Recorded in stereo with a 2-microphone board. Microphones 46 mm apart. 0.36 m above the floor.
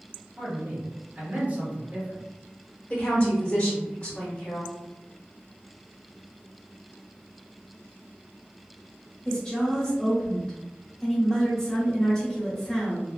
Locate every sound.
0.4 s a man speaking: 30° right (ahead or behind), 1.8 m
2.9 s a woman speaking: 25° left (ahead or behind), 0.9 m
9.2 s a woman speaking: 15° left (ahead or behind), 1.1 m